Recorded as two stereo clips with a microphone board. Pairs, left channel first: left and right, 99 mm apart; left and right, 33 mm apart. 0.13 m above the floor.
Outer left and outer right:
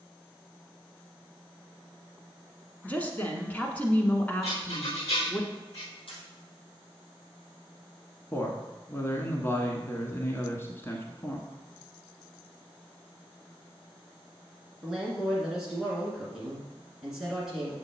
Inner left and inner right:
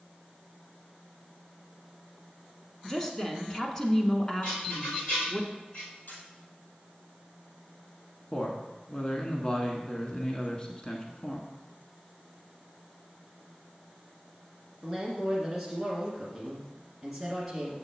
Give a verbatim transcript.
Just then Captain Nemo asked me, "What four. Whether in the body there is any other substantial form." Landlord let us do our own cooking and set our table.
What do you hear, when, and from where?
2.8 s a woman speaking: 15° left (ahead or behind), 1.1 m
4.4 s a rattle: 35° left (ahead or behind), 3.5 m
6.1 s a camera shutter: 65° left (ahead or behind), 3 m
8.3 s a man speaking: 25° left (ahead or behind), 1.1 m
14.8 s a woman speaking: 5° right (ahead or behind), 1.8 m